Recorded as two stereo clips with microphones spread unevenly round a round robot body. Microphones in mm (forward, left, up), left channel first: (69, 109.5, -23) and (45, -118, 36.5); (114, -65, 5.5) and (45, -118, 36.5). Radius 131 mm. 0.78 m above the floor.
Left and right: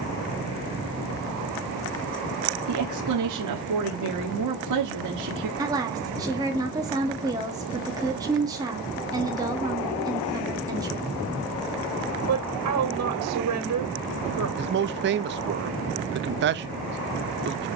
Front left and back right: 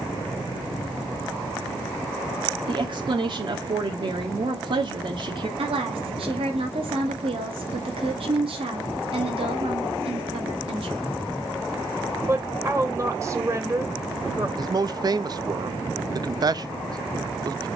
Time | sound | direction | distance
2.7 | a woman speaking | 110° right | 1.5 m
5.6 | a woman speaking | straight behind | 1.7 m
12.3 | a woman speaking | 80° right | 2.5 m
14.6 | a man speaking | 105° right | 0.6 m